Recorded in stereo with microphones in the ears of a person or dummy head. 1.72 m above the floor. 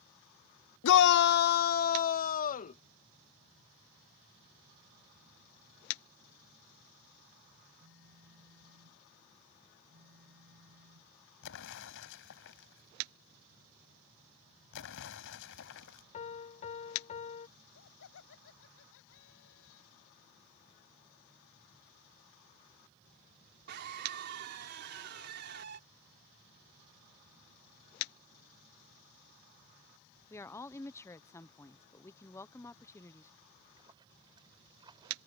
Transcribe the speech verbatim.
Gol! We are all immature at some points, but we can welcome opportunities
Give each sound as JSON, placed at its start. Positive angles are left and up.
{"t": 0.8, "sound": "a shout", "side_deg": 70}
{"t": 7.8, "sound": "a phone buzzing", "side_deg": -70}
{"t": 11.4, "sound": "an explosion", "side_deg": 70}
{"t": 16.1, "sound": "a piano", "side_deg": 35}
{"t": 17.6, "sound": "laughter", "side_deg": 80}
{"t": 23.7, "sound": "a scream", "side_deg": -60}
{"t": 30.3, "sound": "a woman speaking", "side_deg": 15}
{"t": 33.4, "sound": "a splash", "side_deg": -25}